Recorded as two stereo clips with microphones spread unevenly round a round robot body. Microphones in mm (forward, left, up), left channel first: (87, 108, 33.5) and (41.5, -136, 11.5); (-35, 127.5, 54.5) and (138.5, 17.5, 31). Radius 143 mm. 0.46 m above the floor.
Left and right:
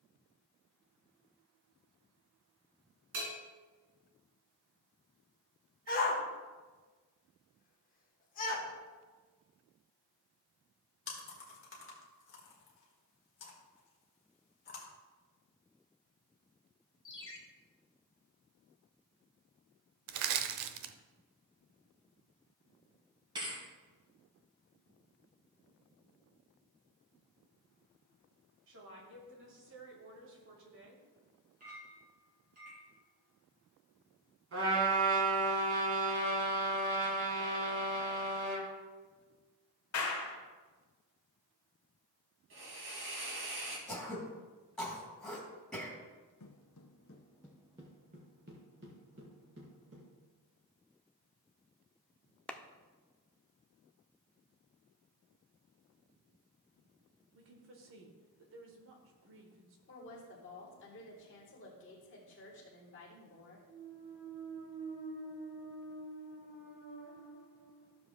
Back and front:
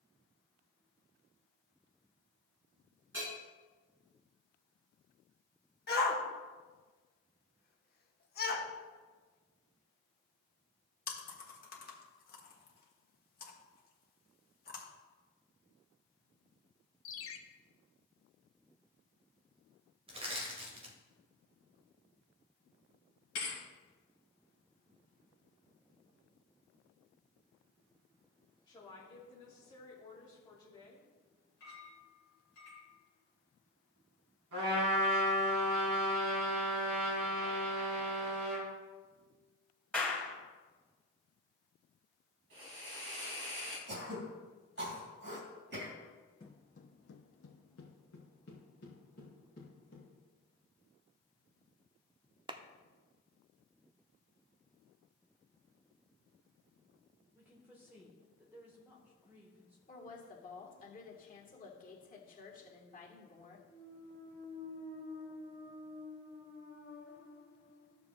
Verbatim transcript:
Shall I give the necessary orders for today? We can foresee that there is much grief in store. Or was the vault under the chancel of Gateshead Church an inviting more?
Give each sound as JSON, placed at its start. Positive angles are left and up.
{"t": 3.1, "sound": "a bell", "azimuth_deg": -110, "distance_m": 2.5}
{"t": 5.9, "sound": "a shout", "azimuth_deg": 130, "distance_m": 1.3}
{"t": 11.1, "sound": "chewing", "azimuth_deg": 115, "distance_m": 1.5}
{"t": 17.1, "sound": "a ringtone", "azimuth_deg": 155, "distance_m": 0.7}
{"t": 20.1, "sound": "crushing", "azimuth_deg": -100, "distance_m": 0.6}
{"t": 23.4, "sound": "a thud", "azimuth_deg": -175, "distance_m": 1.5}
{"t": 28.7, "sound": "a woman speaking", "azimuth_deg": -135, "distance_m": 1.7}
{"t": 31.6, "sound": "a clink", "azimuth_deg": -165, "distance_m": 2.5}
{"t": 34.5, "sound": "a trumpet", "azimuth_deg": -65, "distance_m": 2.5}
{"t": 39.9, "sound": "a clap", "azimuth_deg": 60, "distance_m": 2.0}
{"t": 42.5, "sound": "a hiss", "azimuth_deg": -65, "distance_m": 2.5}
{"t": 43.9, "sound": "throat clearing", "azimuth_deg": -10, "distance_m": 2.5}
{"t": 46.4, "sound": "footsteps", "azimuth_deg": 85, "distance_m": 1.4}
{"t": 52.5, "sound": "a clap", "azimuth_deg": -15, "distance_m": 0.6}
{"t": 57.4, "sound": "a woman speaking", "azimuth_deg": -110, "distance_m": 1.2}
{"t": 59.9, "sound": "a woman speaking", "azimuth_deg": 110, "distance_m": 1.9}
{"t": 63.7, "sound": "a clunk", "azimuth_deg": -70, "distance_m": 2.5}